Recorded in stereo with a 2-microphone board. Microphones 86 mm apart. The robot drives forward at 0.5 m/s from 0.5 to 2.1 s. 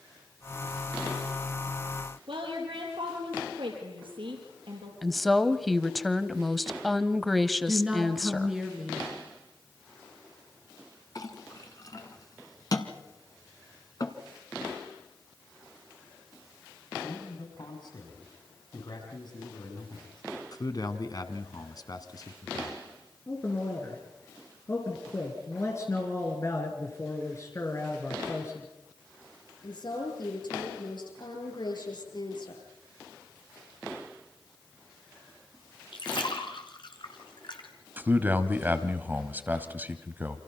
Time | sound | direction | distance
2.3 | a woman speaking | 75° right (ahead or behind) | 6 m
5.0 | a woman speaking | centre (ahead or behind) | 1.0 m
7.7 | a woman speaking | 5° right (ahead or behind) | 4 m
11.2 | a clink | 45° left (ahead or behind) | 2.0 m
17.0 | a man speaking | 55° left (ahead or behind) | 8 m
20.5 | a man speaking | 45° left (ahead or behind) | 2 m
23.3 | a man speaking | 35° left (ahead or behind) | 3.5 m
29.6 | a woman speaking | 60° left (ahead or behind) | 9.5 m
35.9 | a splash | 65° left (ahead or behind) | 3 m
38.0 | a man speaking | 20° right (ahead or behind) | 1.4 m